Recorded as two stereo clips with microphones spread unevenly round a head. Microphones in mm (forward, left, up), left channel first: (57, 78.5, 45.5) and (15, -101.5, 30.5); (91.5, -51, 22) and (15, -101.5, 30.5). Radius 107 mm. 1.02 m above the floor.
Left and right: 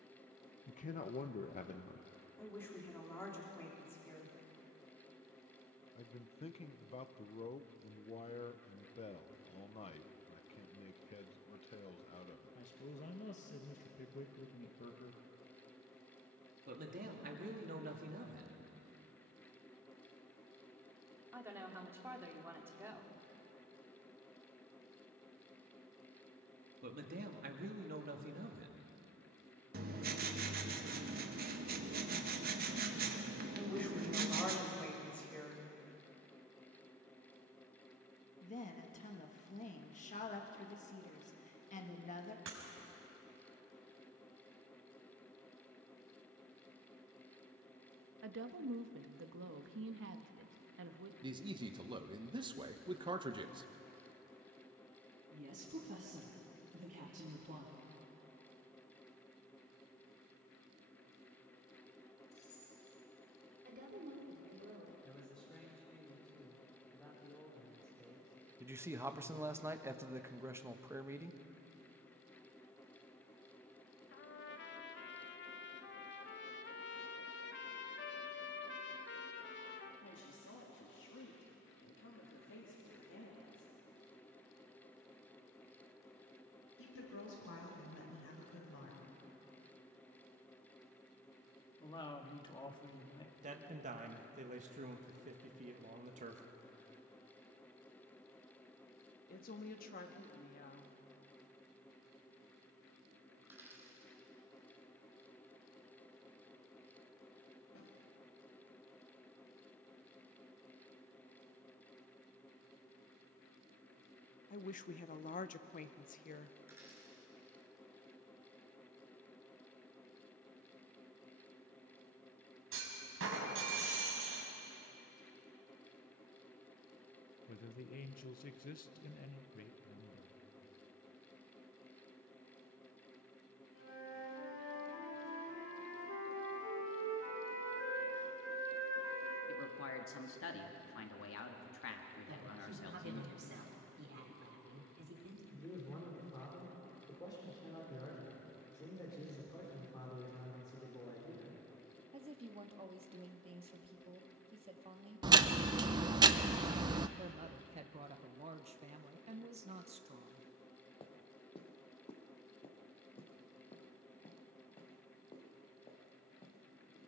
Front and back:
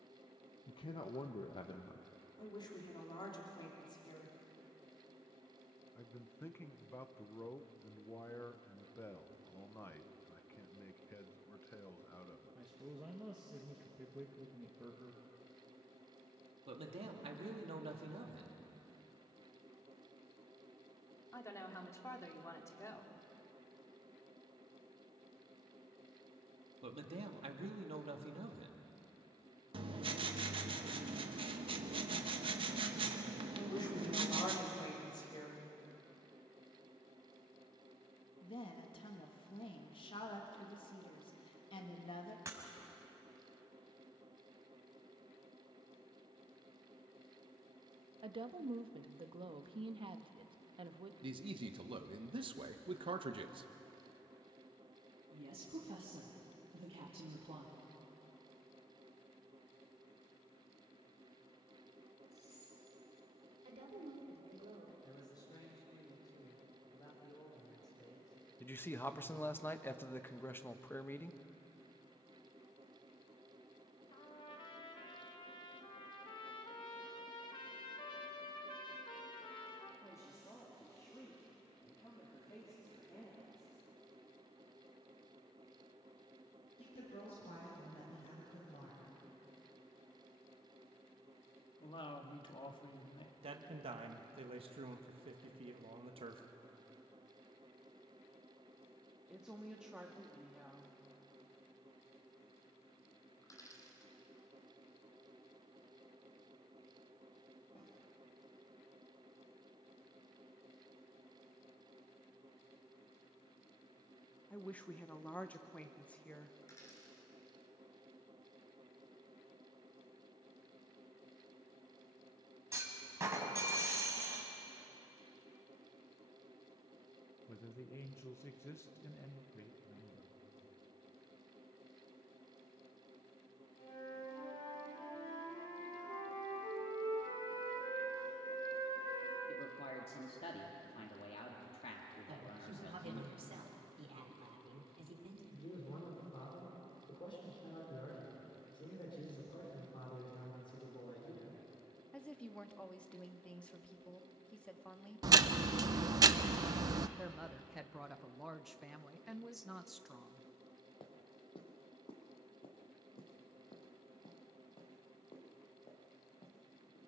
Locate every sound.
0.7 s a man speaking: 30° left, 0.8 m
2.4 s a woman speaking: straight ahead, 3 m
6.0 s a man speaking: 50° left, 0.8 m
12.6 s a man speaking: 130° left, 0.9 m
16.7 s a man speaking: 145° right, 2.5 m
21.3 s a woman speaking: 25° right, 2.5 m
26.8 s a man speaking: 145° right, 1.8 m
29.7 s writing: 135° right, 1.4 m
33.5 s a woman speaking: 5° right, 6 m
38.4 s a woman speaking: 30° left, 1.7 m
42.5 s breaking glass: 90° right, 4 m
48.2 s a woman speaking: 120° right, 1.2 m
51.2 s a man speaking: 160° right, 1.0 m
55.3 s a woman speaking: 150° right, 2 m
62.3 s keys jangling: 50° left, 7.5 m
63.6 s a woman speaking: 155° right, 3 m
65.0 s a man speaking: 10° right, 3 m
68.6 s a man speaking: 30° right, 1.3 m
74.1 s a trumpet: 60° left, 1.4 m
80.0 s a woman speaking: 100° left, 2.5 m
86.8 s a woman speaking: 70° left, 6 m
91.8 s a woman speaking: 10° left, 2 m
93.4 s a man speaking: 150° right, 1.3 m
99.3 s a woman speaking: 125° left, 1.4 m
103.4 s a dropped coin: 20° right, 3 m
107.8 s a snare drum: 90° left, 5 m
114.5 s a woman speaking: 95° left, 0.8 m
116.6 s a dropped coin: 25° right, 5 m
122.7 s a clunk: 90° right, 4 m
127.5 s a man speaking: 75° left, 0.9 m
133.8 s a flute: 75° left, 7.5 m
139.5 s a man speaking: 70° left, 1.6 m
142.3 s a woman speaking: 140° right, 3.5 m
145.5 s a man speaking: 5° left, 4 m
152.1 s a woman speaking: 45° right, 1.6 m
155.2 s ticking: 145° right, 0.6 m
157.2 s a woman speaking: 55° right, 0.8 m
161.0 s footsteps: 25° left, 2 m; by 167.0 s 15° left, 6 m